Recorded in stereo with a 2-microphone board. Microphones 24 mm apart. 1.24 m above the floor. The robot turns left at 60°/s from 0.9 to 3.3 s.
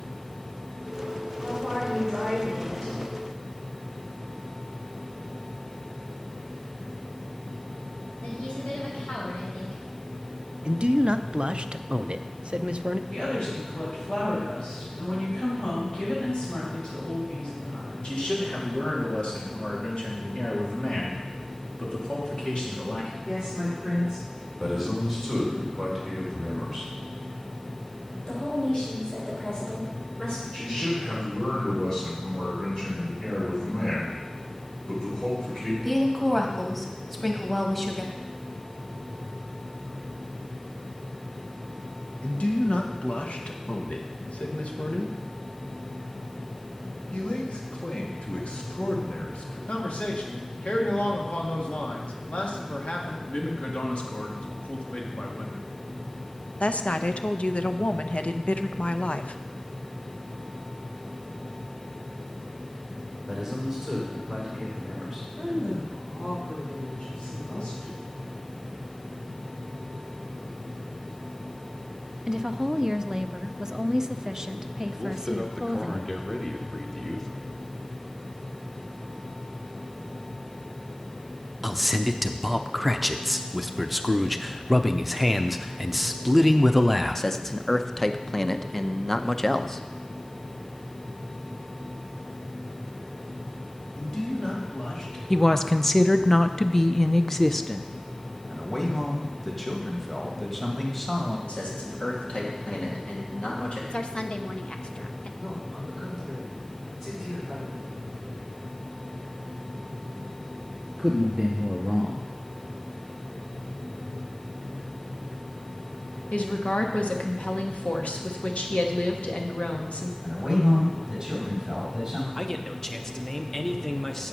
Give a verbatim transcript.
How far are you driving? Then he's a bit of a coward, I think. And do you not blush to own it? Said Miss Vernon. The others can collect flower dust, and when you come home, give it in smartly to the old bees in the hive. She should have learned a lesson from our adventure in the air with man, but the qualifications are lacking. Yes, my prince. That is understood, but quite to be with members. The whole nation, said the president, must... She should have learned a lesson from our adventure in the air with man, but the qualifications... Peel core apples, sprinkle well with sugar. And do you not blush to own it? Said Miss Vernon. He lays claim to extraordinary conversation carried along upon those lines lasted for half an Mimicodonis gardens cultivated by women. Last night I told you that a woman had embittered my life. That is understood. Glad to give the errors. And then awkward religious philosophy. And if a whole year's labor was only sufficient to pay for we'll a suit of clothing. We'll fit up the car and get ready to breed the youth. I'll send it to Bob Cratchit's, whispered Scrooge, rubbing his hands and splitting with a laugh. Says it's an Earth-type planet and not much else. Do you not blush? He was considered not to be in existence. On the way home, the children felt that something solemn. Says it's an Earth-type planet and not much else. It's our Sunday morning extra. No, on the contrary. It's easier to find. Couldn't have been more wrong. His regard was a compelling force with which he had lived and grown since. On the way home, the children felt that some. I get no chance to name anything myself.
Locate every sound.
1.4 s a woman speaking: 145° right, 4 m; by 2.9 s 125° left, 4 m
8.2 s a woman speaking: 75° left (ahead or behind), 5.5 m
10.7 s a man speaking: 55° right (ahead or behind), 0.5 m
13.1 s a woman speaking: 40° left (ahead or behind), 5.5 m
18.0 s a man speaking: 45° left (ahead or behind), 3 m
23.2 s a woman speaking: 10° right (ahead or behind), 3 m
24.6 s a man speaking: 10° left (ahead or behind), 4 m
28.3 s a woman speaking: 30° left (ahead or behind), 5.5 m
30.5 s a man speaking: 20° left (ahead or behind), 5.5 m
35.8 s a woman speaking: 15° left (ahead or behind), 1.7 m
42.2 s a man speaking: 70° left (ahead or behind), 1.4 m
47.1 s a man speaking: 55° left (ahead or behind), 1.6 m
49.7 s a man speaking: 85° left, 1.7 m
53.3 s a man speaking: 65° left (ahead or behind), 1.8 m
56.6 s a woman speaking: 75° left (ahead or behind), 0.7 m
63.3 s a man speaking: 20° right (ahead or behind), 4.5 m
65.4 s a woman speaking: 45° left (ahead or behind), 6 m
72.3 s a woman speaking: 35° right (ahead or behind), 0.5 m
75.0 s a man speaking: 25° left (ahead or behind), 1.4 m
81.6 s a man speaking: 5° right (ahead or behind), 0.7 m
87.2 s a man speaking: 25° left (ahead or behind), 0.6 m
94.0 s a man speaking: 20° left (ahead or behind), 2.5 m
95.3 s a woman speaking: 20° left (ahead or behind), 0.6 m
98.5 s a man speaking: 20° left (ahead or behind), 1.9 m
101.5 s a man speaking: 70° left (ahead or behind), 2.5 m
103.9 s a woman speaking: 55° left (ahead or behind), 0.9 m
105.4 s a man speaking: 15° right (ahead or behind), 5 m
111.0 s a man speaking: 25° right (ahead or behind), 0.8 m
116.3 s a woman speaking: 85° left, 1.3 m
120.2 s a man speaking: 25° right (ahead or behind), 5.5 m
122.3 s a man speaking: 25° left (ahead or behind), 0.8 m